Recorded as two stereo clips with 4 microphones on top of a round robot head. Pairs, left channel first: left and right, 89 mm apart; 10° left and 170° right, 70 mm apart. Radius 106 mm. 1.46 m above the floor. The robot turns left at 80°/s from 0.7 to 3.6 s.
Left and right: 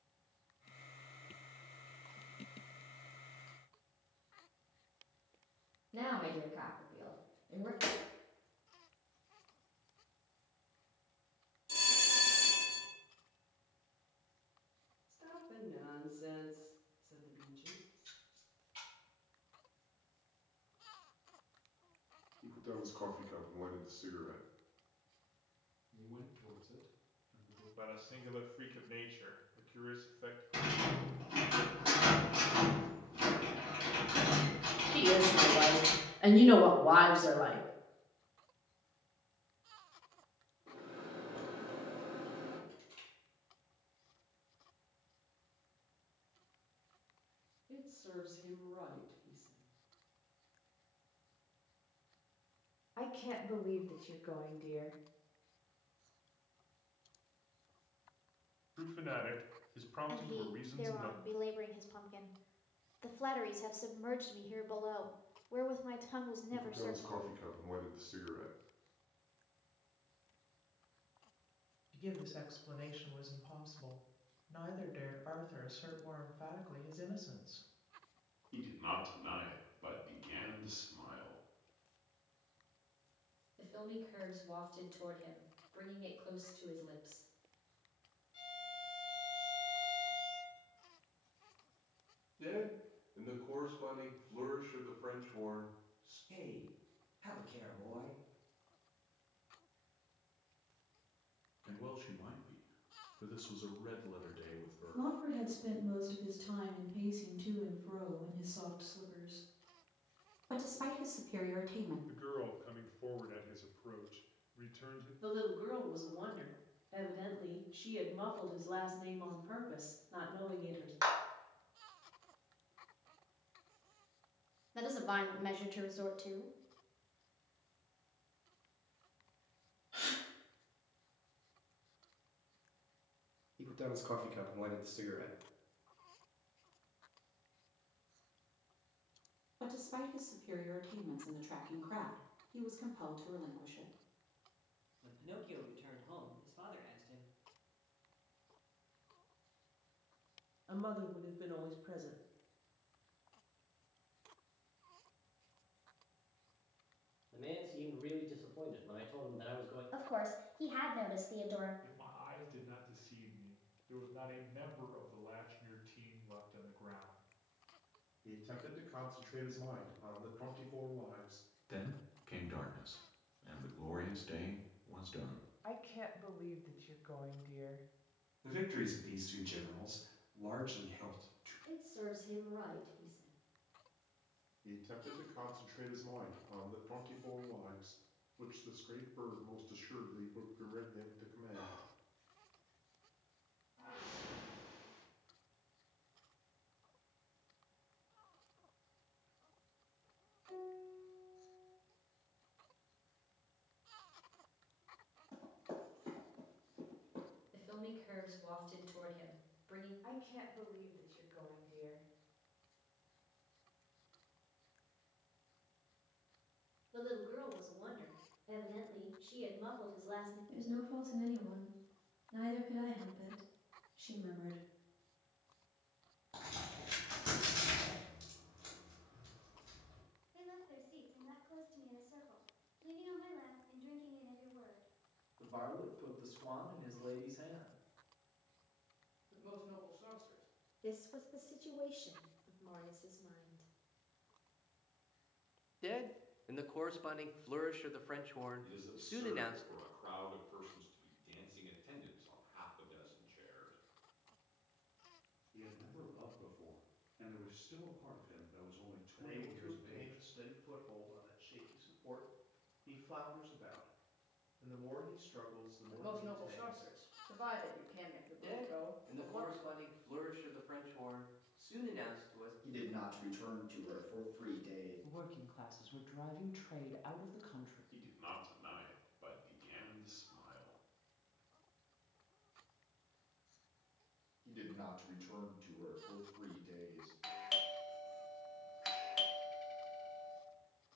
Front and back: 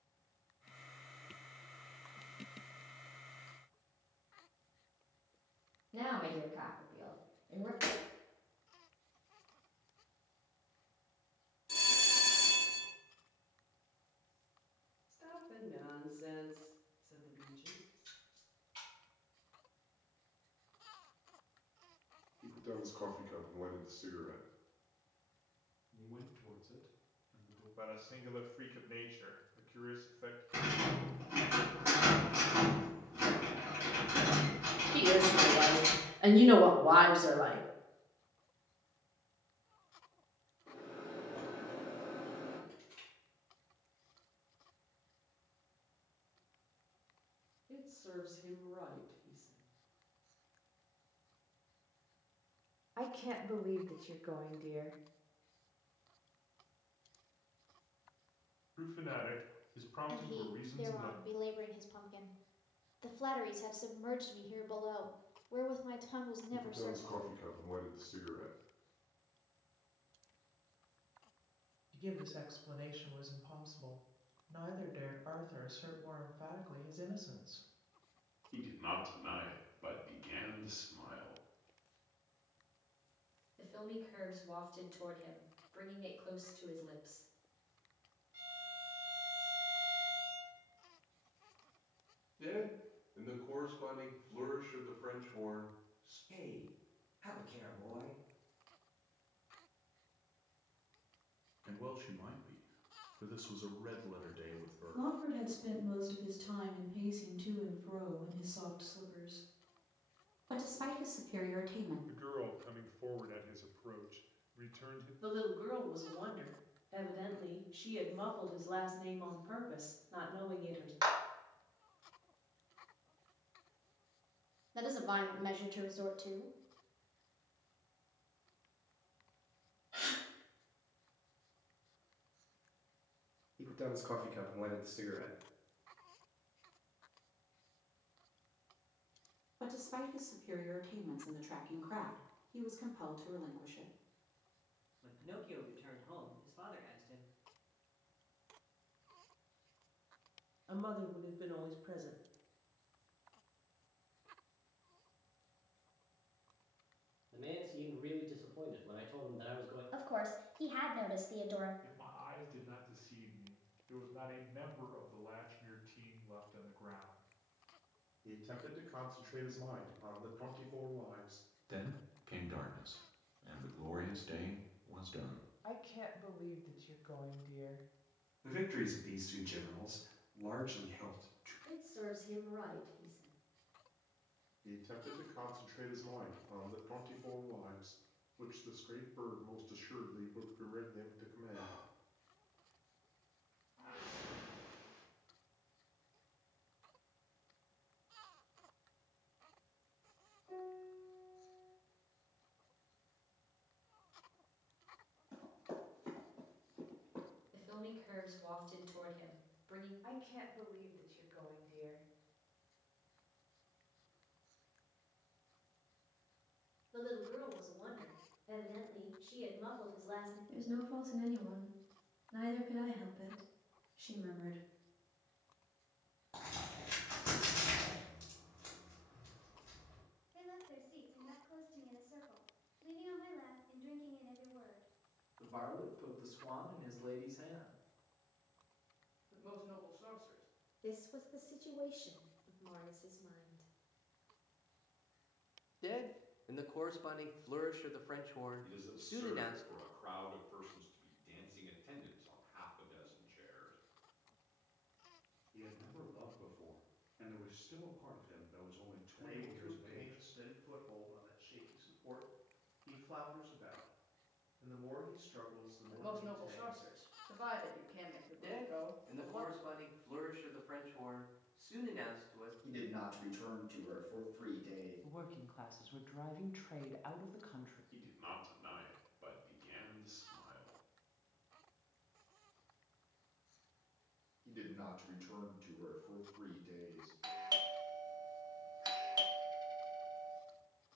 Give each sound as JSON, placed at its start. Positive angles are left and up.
{"t": 5.9, "sound": "a woman speaking", "azimuth_deg": -140, "distance_m": 0.8}
{"t": 7.8, "sound": "breaking glass", "azimuth_deg": -110, "distance_m": 1.6}
{"t": 11.7, "sound": "a bell", "azimuth_deg": -80, "distance_m": 1.0}
{"t": 15.1, "sound": "a woman speaking", "azimuth_deg": -85, "distance_m": 1.4}
{"t": 17.4, "sound": "a splash", "azimuth_deg": -135, "distance_m": 0.8}
{"t": 22.4, "sound": "a man speaking", "azimuth_deg": -120, "distance_m": 1.7}
{"t": 25.9, "sound": "a man speaking", "azimuth_deg": -75, "distance_m": 1.6}
{"t": 27.8, "sound": "a man speaking", "azimuth_deg": -115, "distance_m": 0.8}
{"t": 30.5, "sound": "a rattle", "azimuth_deg": -115, "distance_m": 1.6}
{"t": 34.9, "sound": "a woman speaking", "azimuth_deg": -175, "distance_m": 0.9}
{"t": 40.7, "sound": "a microwave", "azimuth_deg": -70, "distance_m": 0.6}
{"t": 42.7, "sound": "crushing", "azimuth_deg": -85, "distance_m": 2.0}
{"t": 47.7, "sound": "a woman speaking", "azimuth_deg": -125, "distance_m": 1.5}
{"t": 53.0, "sound": "a woman speaking", "azimuth_deg": 140, "distance_m": 0.5}
{"t": 58.8, "sound": "a man speaking", "azimuth_deg": -10, "distance_m": 0.7}
{"t": 60.1, "sound": "a woman speaking", "azimuth_deg": 20, "distance_m": 0.6}
{"t": 66.5, "sound": "a man speaking", "azimuth_deg": -10, "distance_m": 0.7}
{"t": 71.9, "sound": "a woman speaking", "azimuth_deg": 175, "distance_m": 1.2}
{"t": 78.5, "sound": "a man speaking", "azimuth_deg": -115, "distance_m": 1.7}
{"t": 83.6, "sound": "a woman speaking", "azimuth_deg": -115, "distance_m": 2.0}
{"t": 88.3, "sound": "a violin", "azimuth_deg": 130, "distance_m": 0.9}
{"t": 92.4, "sound": "a man speaking", "azimuth_deg": -100, "distance_m": 1.8}
{"t": 96.3, "sound": "a man speaking", "azimuth_deg": -90, "distance_m": 2.0}
{"t": 101.7, "sound": "a man speaking", "azimuth_deg": 125, "distance_m": 0.5}
{"t": 104.9, "sound": "a woman speaking", "azimuth_deg": -150, "distance_m": 1.5}
{"t": 110.5, "sound": "a woman speaking", "azimuth_deg": -145, "distance_m": 0.9}
{"t": 112.1, "sound": "a man speaking", "azimuth_deg": 140, "distance_m": 0.7}
{"t": 115.2, "sound": "a woman speaking", "azimuth_deg": -130, "distance_m": 1.6}
{"t": 121.0, "sound": "a clap", "azimuth_deg": -145, "distance_m": 0.7}
{"t": 124.8, "sound": "a woman speaking", "azimuth_deg": 180, "distance_m": 0.9}
{"t": 129.9, "sound": "a gasp", "azimuth_deg": -125, "distance_m": 2.0}
{"t": 133.6, "sound": "a man speaking", "azimuth_deg": -110, "distance_m": 0.8}
{"t": 139.6, "sound": "a woman speaking", "azimuth_deg": -125, "distance_m": 1.6}
{"t": 145.0, "sound": "a man speaking", "azimuth_deg": -100, "distance_m": 0.9}
{"t": 150.7, "sound": "a woman speaking", "azimuth_deg": -140, "distance_m": 0.6}
{"t": 157.3, "sound": "a man speaking", "azimuth_deg": 180, "distance_m": 0.7}
{"t": 159.9, "sound": "a woman speaking", "azimuth_deg": -155, "distance_m": 0.5}
{"t": 161.8, "sound": "a man speaking", "azimuth_deg": -115, "distance_m": 1.1}
{"t": 168.2, "sound": "a man speaking", "azimuth_deg": -165, "distance_m": 1.1}
{"t": 171.7, "sound": "a man speaking", "azimuth_deg": 175, "distance_m": 1.1}
{"t": 175.6, "sound": "a woman speaking", "azimuth_deg": 25, "distance_m": 0.7}
{"t": 178.4, "sound": "a man speaking", "azimuth_deg": -110, "distance_m": 1.4}
{"t": 181.7, "sound": "a woman speaking", "azimuth_deg": -100, "distance_m": 1.8}
{"t": 184.6, "sound": "a man speaking", "azimuth_deg": -125, "distance_m": 1.2}
{"t": 191.5, "sound": "whispering", "azimuth_deg": -80, "distance_m": 1.9}
{"t": 193.8, "sound": "a whoosh", "azimuth_deg": -95, "distance_m": 1.3}
{"t": 200.5, "sound": "a piano", "azimuth_deg": -55, "distance_m": 1.3}
{"t": 205.3, "sound": "running footsteps", "azimuth_deg": -140, "distance_m": 2.5}
{"t": 207.5, "sound": "a woman speaking", "azimuth_deg": -165, "distance_m": 1.2}
{"t": 210.0, "sound": "a woman speaking", "azimuth_deg": -150, "distance_m": 1.4}
{"t": 216.9, "sound": "a woman speaking", "azimuth_deg": -85, "distance_m": 1.2}
{"t": 220.5, "sound": "a woman speaking", "azimuth_deg": -120, "distance_m": 1.7}
{"t": 226.3, "sound": "a crack", "azimuth_deg": -70, "distance_m": 1.5}
{"t": 230.3, "sound": "a woman speaking", "azimuth_deg": -105, "distance_m": 1.7}
{"t": 235.4, "sound": "a man speaking", "azimuth_deg": -120, "distance_m": 2.0}
{"t": 239.3, "sound": "a woman speaking", "azimuth_deg": -105, "distance_m": 1.4}
{"t": 240.8, "sound": "a woman speaking", "azimuth_deg": 25, "distance_m": 0.5}
{"t": 245.8, "sound": "a man speaking", "azimuth_deg": 10, "distance_m": 0.5}
{"t": 248.6, "sound": "a man speaking", "azimuth_deg": -105, "distance_m": 1.6}
{"t": 255.5, "sound": "a man speaking", "azimuth_deg": -95, "distance_m": 2.0}
{"t": 259.2, "sound": "a man speaking", "azimuth_deg": -145, "distance_m": 1.0}
{"t": 265.9, "sound": "a woman speaking", "azimuth_deg": -140, "distance_m": 0.9}
{"t": 268.4, "sound": "a man speaking", "azimuth_deg": -115, "distance_m": 2.0}
{"t": 272.6, "sound": "a man speaking", "azimuth_deg": -125, "distance_m": 2.5}
{"t": 275.0, "sound": "a woman speaking", "azimuth_deg": 75, "distance_m": 0.5}
{"t": 277.9, "sound": "a man speaking", "azimuth_deg": -130, "distance_m": 1.8}
{"t": 284.4, "sound": "a man speaking", "azimuth_deg": -115, "distance_m": 1.6}
{"t": 287.2, "sound": "a doorbell", "azimuth_deg": -175, "distance_m": 0.6}